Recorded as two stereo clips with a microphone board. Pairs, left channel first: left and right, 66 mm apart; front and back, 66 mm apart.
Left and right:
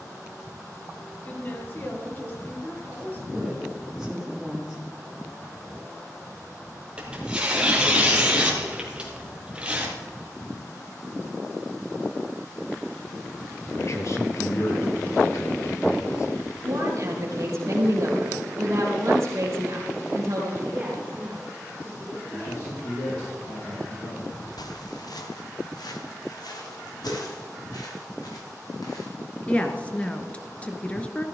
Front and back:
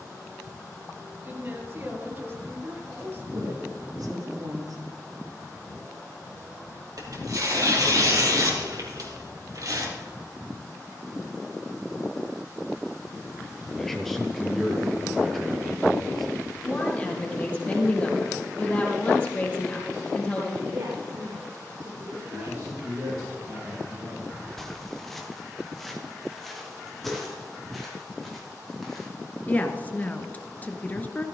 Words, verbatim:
And Nancy, I want to see your house today. Says Eliza. I shall seek in your One advocates bending over without once raising up until the yes. Yes, no. To Petersburg?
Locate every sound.
1.2 s a woman speaking: 135° left, 2.5 m
3.3 s a woman speaking: 175° right, 5 m
7.0 s tearing paper: 160° right, 2.5 m
13.8 s a man speaking: 85° left, 2.0 m
16.6 s a woman speaking: 70° right, 4 m
20.7 s a woman speaking: 160° right, 4.5 m
22.3 s a man speaking: 120° left, 5.5 m
24.6 s footsteps: 90° left, 1.6 m
29.5 s a woman speaking: 40° left, 1.2 m